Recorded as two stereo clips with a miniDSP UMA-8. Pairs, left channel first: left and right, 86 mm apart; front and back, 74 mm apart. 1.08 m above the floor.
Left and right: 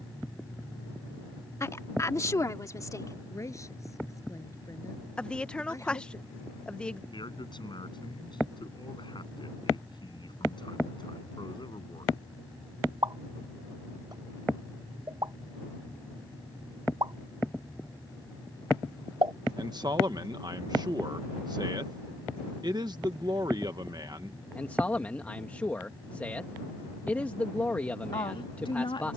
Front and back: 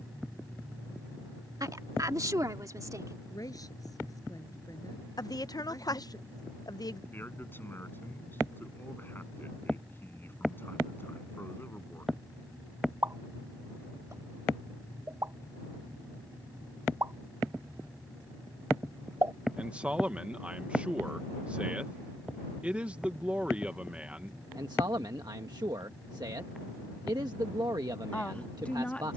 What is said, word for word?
I, I'm sure I was mistaken. Gracious, exclaimed Brenda. Of the eternal I question. Of the... The Good Samaritans to all the half-dead bait he from time to time throws overboard. And Solomon, I am sure, saith, it is the glory of a man. And Solomon, I am sure, saith, it is the glory of a man uh, to pass by.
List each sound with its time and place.
1.6 s a woman speaking: 145° left; by 3.2 s 140° left
3.3 s a woman speaking: 35° left
5.2 s a woman speaking: 10° left
7.1 s a man speaking: 60° left
13.0 s a pop: 130° right
19.6 s a man speaking: 110° right
24.6 s a man speaking: 160° left
28.1 s a woman speaking: 70° left